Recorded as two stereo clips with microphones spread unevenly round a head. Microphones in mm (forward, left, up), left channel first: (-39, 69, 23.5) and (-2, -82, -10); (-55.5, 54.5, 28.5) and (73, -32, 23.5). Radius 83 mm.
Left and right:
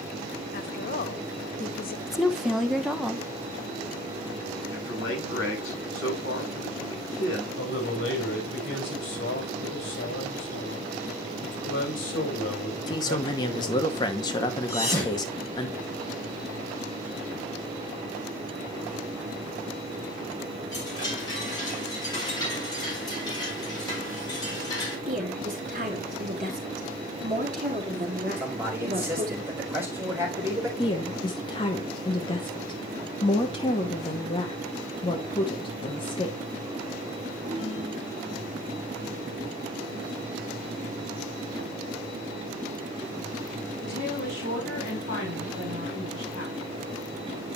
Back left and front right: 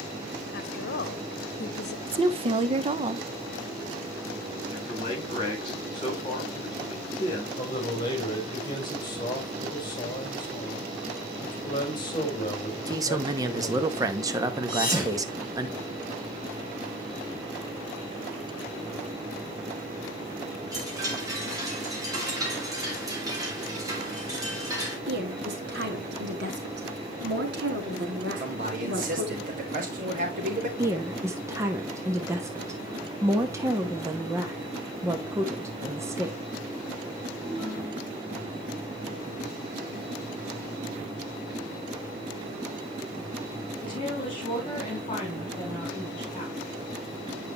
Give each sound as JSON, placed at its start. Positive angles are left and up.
{"t": 0.5, "sound": "a woman speaking", "azimuth_deg": 140, "distance_m": 1.0}
{"t": 2.1, "sound": "a woman speaking", "azimuth_deg": -5, "distance_m": 0.8}
{"t": 4.7, "sound": "a man speaking", "azimuth_deg": 85, "distance_m": 7.0}
{"t": 7.6, "sound": "a man speaking", "azimuth_deg": 85, "distance_m": 4.0}
{"t": 12.9, "sound": "a man speaking", "azimuth_deg": 35, "distance_m": 0.9}
{"t": 14.7, "sound": "a thud", "azimuth_deg": 30, "distance_m": 4.0}
{"t": 20.7, "sound": "a chime", "azimuth_deg": 35, "distance_m": 3.5}
{"t": 25.1, "sound": "a woman speaking", "azimuth_deg": -35, "distance_m": 3.0}
{"t": 28.4, "sound": "a man speaking", "azimuth_deg": 0, "distance_m": 3.5}
{"t": 30.8, "sound": "a woman speaking", "azimuth_deg": 35, "distance_m": 1.0}
{"t": 37.4, "sound": "a ringtone", "azimuth_deg": 45, "distance_m": 2.5}
{"t": 43.8, "sound": "a woman speaking", "azimuth_deg": 90, "distance_m": 4.0}